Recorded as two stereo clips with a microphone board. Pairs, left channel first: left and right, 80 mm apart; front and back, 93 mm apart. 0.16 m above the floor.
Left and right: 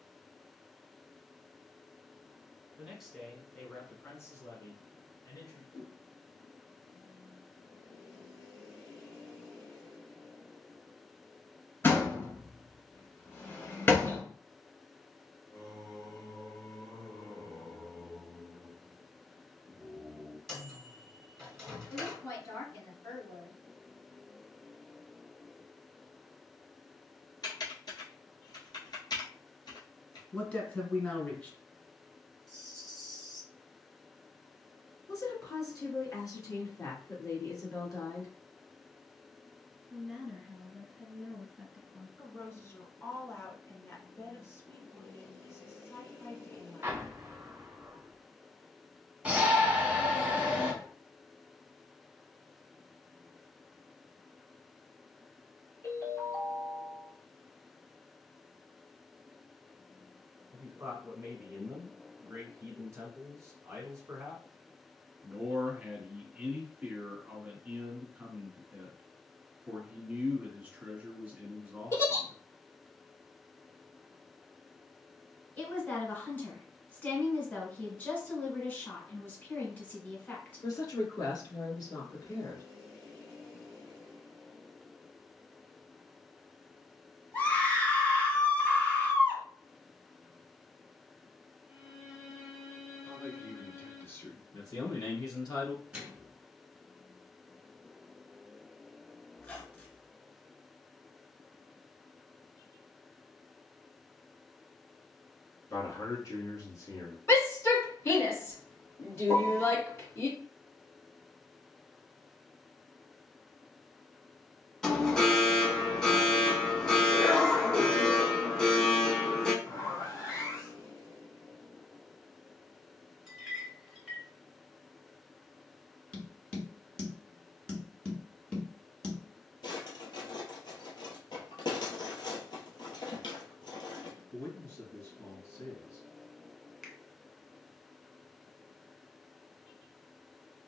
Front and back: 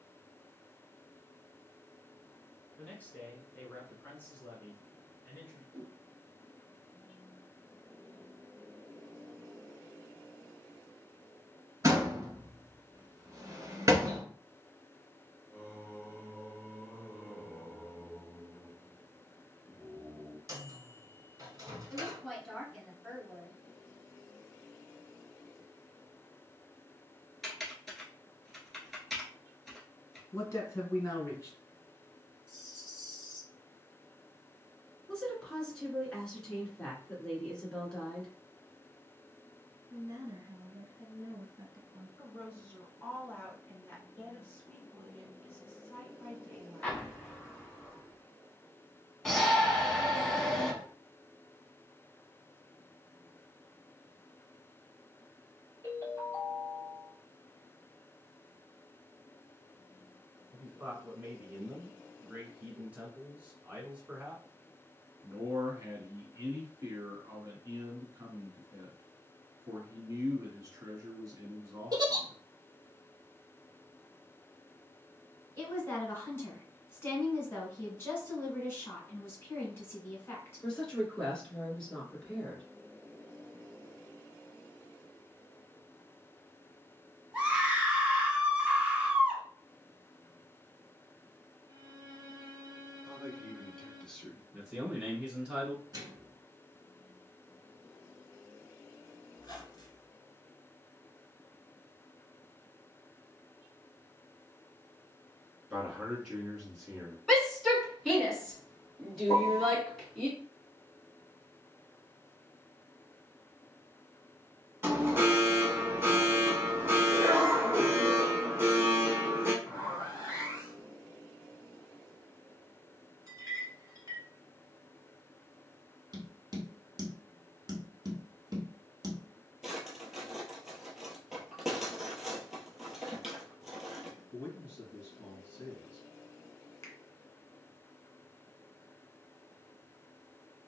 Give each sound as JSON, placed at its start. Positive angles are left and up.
{"t": 2.8, "sound": "a man speaking", "azimuth_deg": -40, "distance_m": 1.0}
{"t": 5.7, "sound": "a whoosh", "azimuth_deg": 70, "distance_m": 2.0}
{"t": 11.8, "sound": "a door slam", "azimuth_deg": 140, "distance_m": 1.5}
{"t": 15.5, "sound": "singing", "azimuth_deg": 65, "distance_m": 2.0}
{"t": 20.5, "sound": "a microwave", "azimuth_deg": 175, "distance_m": 1.7}
{"t": 21.9, "sound": "a woman speaking", "azimuth_deg": 85, "distance_m": 2.0}
{"t": 27.4, "sound": "typing on a keyboard", "azimuth_deg": 90, "distance_m": 1.6}
{"t": 30.3, "sound": "a man speaking", "azimuth_deg": 30, "distance_m": 1.4}
{"t": 32.5, "sound": "a rattle", "azimuth_deg": 100, "distance_m": 2.5}
{"t": 35.1, "sound": "a woman speaking", "azimuth_deg": 80, "distance_m": 1.8}
{"t": 39.9, "sound": "a woman speaking", "azimuth_deg": -170, "distance_m": 1.8}
{"t": 42.2, "sound": "a woman speaking", "azimuth_deg": 50, "distance_m": 1.5}
{"t": 46.8, "sound": "an explosion", "azimuth_deg": -60, "distance_m": 1.2}
{"t": 49.2, "sound": "a shout", "azimuth_deg": -75, "distance_m": 1.1}
{"t": 55.8, "sound": "a ringtone", "azimuth_deg": 50, "distance_m": 2.0}
{"t": 60.5, "sound": "a man speaking", "azimuth_deg": -115, "distance_m": 1.5}
{"t": 65.2, "sound": "a man speaking", "azimuth_deg": -155, "distance_m": 1.5}
{"t": 71.9, "sound": "a giggle", "azimuth_deg": 140, "distance_m": 1.1}
{"t": 75.6, "sound": "a woman speaking", "azimuth_deg": 40, "distance_m": 1.5}
{"t": 80.6, "sound": "a woman speaking", "azimuth_deg": 80, "distance_m": 2.5}
{"t": 87.3, "sound": "a scream", "azimuth_deg": 125, "distance_m": 1.1}
{"t": 91.7, "sound": "a violin", "azimuth_deg": -170, "distance_m": 1.1}
{"t": 93.0, "sound": "a man speaking", "azimuth_deg": 75, "distance_m": 1.1}
{"t": 94.5, "sound": "a man speaking", "azimuth_deg": 95, "distance_m": 2.5}
{"t": 95.9, "sound": "a microwave", "azimuth_deg": -160, "distance_m": 1.2}
{"t": 99.4, "sound": "a squeak", "azimuth_deg": 25, "distance_m": 1.0}
{"t": 105.7, "sound": "a man speaking", "azimuth_deg": 100, "distance_m": 1.5}
{"t": 107.3, "sound": "a shout", "azimuth_deg": 80, "distance_m": 2.0}
{"t": 109.3, "sound": "a piano", "azimuth_deg": 45, "distance_m": 1.2}
{"t": 114.8, "sound": "an alarm", "azimuth_deg": 160, "distance_m": 1.0}
{"t": 119.6, "sound": "a zipper", "azimuth_deg": 50, "distance_m": 1.3}
{"t": 123.3, "sound": "a clink", "azimuth_deg": -165, "distance_m": 1.0}
{"t": 126.1, "sound": "tapping", "azimuth_deg": 165, "distance_m": 1.2}
{"t": 129.6, "sound": "a drawer", "azimuth_deg": 95, "distance_m": 1.0}
{"t": 134.3, "sound": "a man speaking", "azimuth_deg": 55, "distance_m": 2.5}
{"t": 136.8, "sound": "a finger snap", "azimuth_deg": 0, "distance_m": 1.1}